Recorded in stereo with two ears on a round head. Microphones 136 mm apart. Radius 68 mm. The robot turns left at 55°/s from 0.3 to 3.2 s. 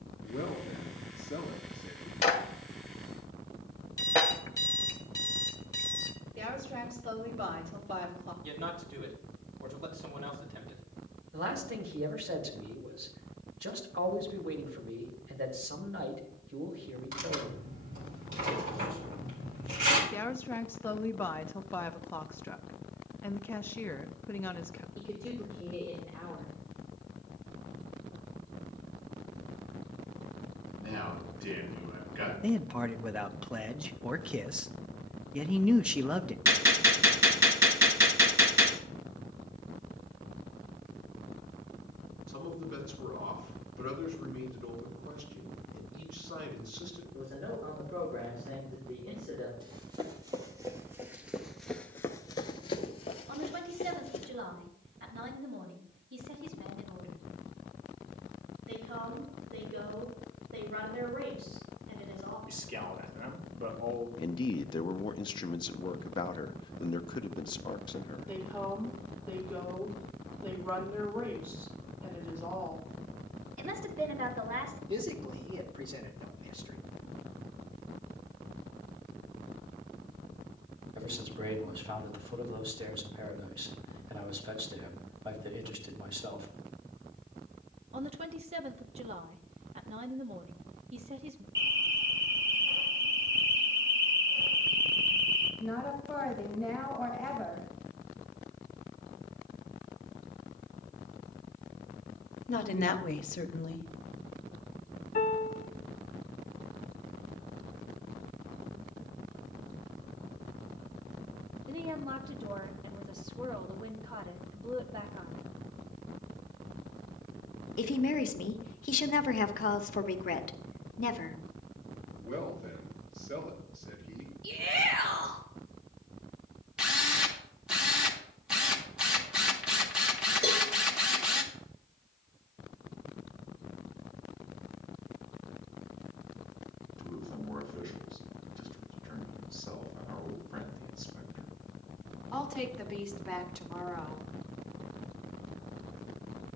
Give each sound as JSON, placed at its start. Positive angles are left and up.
{"t": 0.2, "sound": "a man speaking", "azimuth_deg": 95, "distance_m": 1.3}
{"t": 2.2, "sound": "a clap", "side_deg": 45, "distance_m": 1.9}
{"t": 4.0, "sound": "an alarm clock", "side_deg": 25, "distance_m": 1.1}
{"t": 6.3, "sound": "a woman speaking", "side_deg": -50, "distance_m": 3.5}
{"t": 8.4, "sound": "a man speaking", "side_deg": -55, "distance_m": 4.0}
{"t": 11.3, "sound": "a man speaking", "side_deg": -75, "distance_m": 3.0}
{"t": 17.1, "sound": "tearing paper", "side_deg": -55, "distance_m": 4.0}
{"t": 20.1, "sound": "a woman speaking", "side_deg": 15, "distance_m": 0.6}
{"t": 24.9, "sound": "a woman speaking", "side_deg": -20, "distance_m": 2.0}
{"t": 30.8, "sound": "a man speaking", "side_deg": -75, "distance_m": 5.5}
{"t": 32.4, "sound": "a man speaking", "side_deg": -5, "distance_m": 0.5}
{"t": 36.5, "sound": "a gunshot", "side_deg": -20, "distance_m": 1.8}
{"t": 42.3, "sound": "a man speaking", "side_deg": -65, "distance_m": 6.5}
{"t": 47.1, "sound": "a man speaking", "side_deg": -55, "distance_m": 5.0}
{"t": 49.6, "sound": "running footsteps", "side_deg": -30, "distance_m": 1.6}
{"t": 53.3, "sound": "a woman speaking", "side_deg": -75, "distance_m": 3.5}
{"t": 58.7, "sound": "a woman speaking", "side_deg": -75, "distance_m": 3.5}
{"t": 62.5, "sound": "a man speaking", "side_deg": -60, "distance_m": 3.5}
{"t": 64.2, "sound": "a man speaking", "side_deg": 30, "distance_m": 0.6}
{"t": 68.3, "sound": "a woman speaking", "side_deg": -15, "distance_m": 5.0}
{"t": 73.6, "sound": "a woman speaking", "side_deg": -55, "distance_m": 3.5}
{"t": 74.9, "sound": "a man speaking", "side_deg": -35, "distance_m": 1.9}
{"t": 81.0, "sound": "a man speaking", "side_deg": -35, "distance_m": 3.0}
{"t": 87.9, "sound": "a woman speaking", "side_deg": -45, "distance_m": 0.9}
{"t": 91.5, "sound": "an alarm", "side_deg": -20, "distance_m": 1.4}
{"t": 95.6, "sound": "a woman speaking", "side_deg": -5, "distance_m": 2.0}
{"t": 102.5, "sound": "a woman speaking", "side_deg": 55, "distance_m": 1.0}
{"t": 105.1, "sound": "a piano", "side_deg": 50, "distance_m": 1.5}
{"t": 111.7, "sound": "a woman speaking", "side_deg": -30, "distance_m": 1.2}
{"t": 117.8, "sound": "a woman speaking", "side_deg": 55, "distance_m": 1.0}
{"t": 122.2, "sound": "a man speaking", "side_deg": -65, "distance_m": 5.0}
{"t": 124.4, "sound": "a shout", "side_deg": -70, "distance_m": 2.0}
{"t": 126.8, "sound": "a drill", "side_deg": -5, "distance_m": 1.5}
{"t": 130.4, "sound": "a cowbell", "side_deg": -15, "distance_m": 4.0}
{"t": 137.0, "sound": "a man speaking", "side_deg": -30, "distance_m": 4.0}
{"t": 142.3, "sound": "a woman speaking", "side_deg": -5, "distance_m": 2.0}